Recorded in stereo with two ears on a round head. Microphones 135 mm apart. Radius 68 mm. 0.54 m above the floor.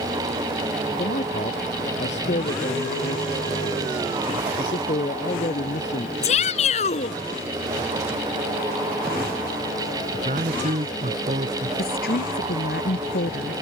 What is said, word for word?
For my part, I stared at them as if they were already missing. Damn you! The streets of the Latin Quarter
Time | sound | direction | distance
1.0 | a man speaking | 50° left (ahead or behind) | ?
6.2 | a shout | 45° left (ahead or behind) | ?
10.1 | a man speaking | 45° right (ahead or behind) | ?
11.8 | a woman speaking | 70° left (ahead or behind) | ?